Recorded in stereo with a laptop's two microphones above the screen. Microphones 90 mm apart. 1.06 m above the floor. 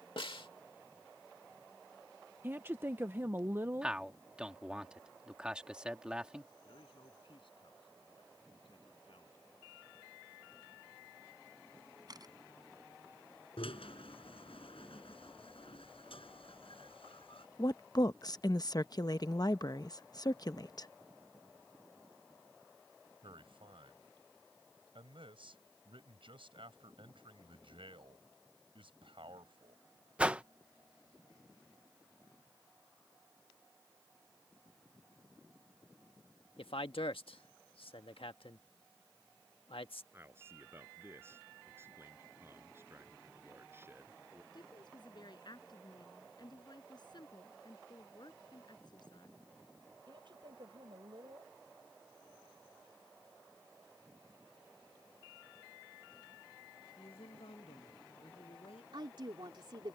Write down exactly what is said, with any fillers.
Can't you think of him a little? Ow, don't want it, Lukashka said, laughing. What books in the circulating libraries circulate? Very fine. And this, written just after entering the jail, is powerful. If I durst, said the captain, I'd... I'll see about this, exclaimed Tom, striding to the yard shed. Dickens was a very active man, and his life was simple and full of work and exercise. Can't you think of him a little? He's inviting. I do want to see the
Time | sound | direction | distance
0.2 | a snare drum | 70° left (ahead or behind) | ?
2.4 | a woman speaking | 25° right (ahead or behind) | ?
3.8 | a man speaking | 10° right (ahead or behind) | ?
6.7 | a man speaking | 65° left (ahead or behind) | ?
12.1 | a camera shutter | 50° right (ahead or behind) | ?
13.6 | a drill | 80° left | ?
17.6 | a woman speaking | 45° left (ahead or behind) | ?
23.2 | a man speaking | 75° right (ahead or behind) | ?
30.2 | a whoosh | 15° right (ahead or behind) | ?
36.6 | a man speaking | 80° left | ?
40.1 | a man speaking | 25° right (ahead or behind) | ?
44.5 | a woman speaking | 50° left (ahead or behind) | ?
50.1 | a woman speaking | 60° right (ahead or behind) | ?
57.0 | a woman speaking | 85° left | ?
58.9 | a woman speaking | 55° right (ahead or behind) | ?